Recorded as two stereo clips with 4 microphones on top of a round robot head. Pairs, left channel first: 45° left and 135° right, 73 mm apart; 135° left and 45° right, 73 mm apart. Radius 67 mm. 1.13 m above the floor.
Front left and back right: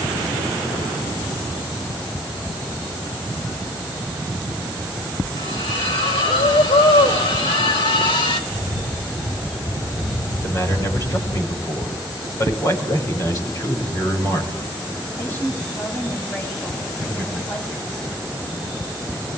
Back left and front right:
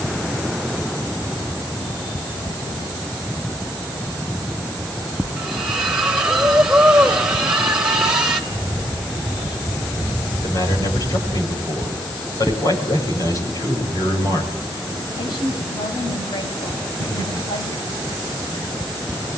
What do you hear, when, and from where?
5.4 s a splash: 35° left, 2.5 m
8.5 s a camera shutter: 30° left, 4 m
10.4 s a man speaking: 90° left, 7 m
15.2 s a woman speaking: 110° left, 6 m
17.0 s laughter: 100° left, 7.5 m